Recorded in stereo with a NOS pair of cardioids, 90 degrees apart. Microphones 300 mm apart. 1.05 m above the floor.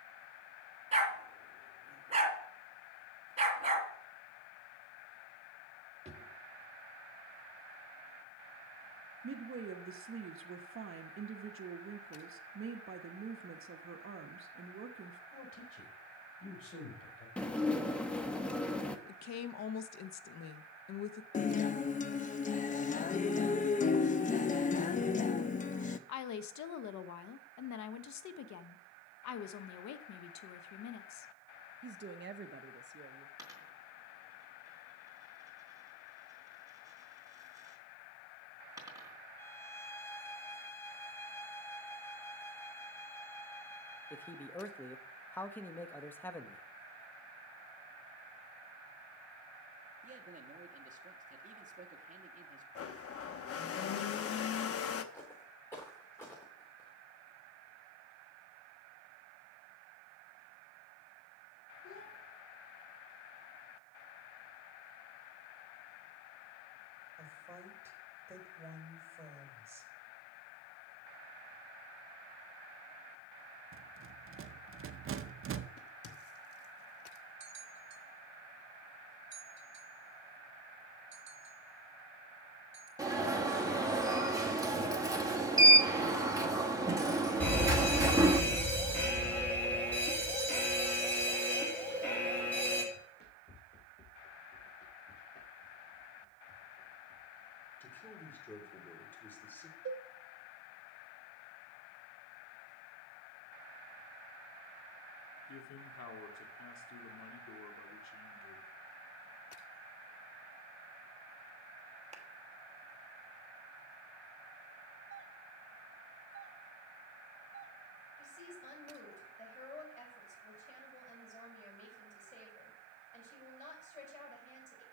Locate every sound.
0.9 s a dog barking: 20° right, 3 m
6.0 s a drawer: 20° right, 1.2 m
9.2 s a woman speaking: 45° right, 1.1 m
15.3 s a man speaking: 50° left, 4.5 m
17.4 s dishes clattering: 5° left, 1.1 m
19.1 s a woman speaking: 65° left, 0.8 m
21.3 s a guitar: 25° left, 0.7 m
26.1 s a woman speaking: 70° left, 0.9 m
31.8 s a woman speaking: 40° right, 0.8 m
33.4 s a dropped coin: 10° right, 3 m
39.4 s a violin: 10° left, 0.6 m
44.1 s a man speaking: 5° left, 1.0 m
50.0 s a man speaking: 25° right, 1.7 m
52.8 s a blender: 50° left, 1.0 m
55.1 s footsteps: 10° left, 4.5 m
61.8 s a child speaking: 50° left, 1.8 m
67.2 s a woman speaking: 10° right, 3.5 m
73.7 s a rattle: 45° right, 0.7 m
75.8 s a crack: 50° left, 1.3 m
77.4 s a bell: 40° right, 3 m
83.0 s an alarm: 10° right, 1.9 m
87.4 s a fire alarm: 5° left, 4 m
92.9 s running footsteps: 35° left, 3.5 m
97.8 s a man speaking: 5° left, 3.5 m
99.8 s a cowbell: 50° right, 1.9 m
105.5 s a man speaking: 65° left, 2.5 m
112.1 s a clap: 20° right, 1.3 m
115.1 s a doorbell: 45° right, 2 m
118.2 s a woman speaking: 25° left, 6 m